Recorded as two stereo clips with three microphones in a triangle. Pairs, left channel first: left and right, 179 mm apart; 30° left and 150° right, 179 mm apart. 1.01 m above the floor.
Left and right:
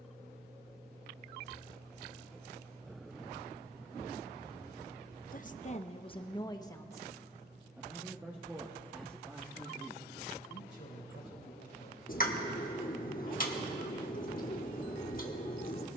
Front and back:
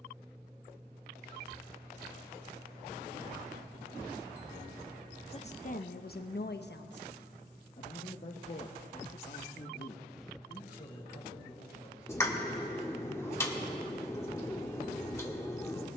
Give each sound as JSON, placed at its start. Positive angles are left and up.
{"t": 5.3, "sound": "a woman speaking", "azimuth_deg": 75, "distance_m": 0.6}
{"t": 7.8, "sound": "a man speaking", "azimuth_deg": -15, "distance_m": 1.1}
{"t": 10.5, "sound": "a man speaking", "azimuth_deg": 95, "distance_m": 5.0}
{"t": 12.1, "sound": "a pop", "azimuth_deg": 100, "distance_m": 1.2}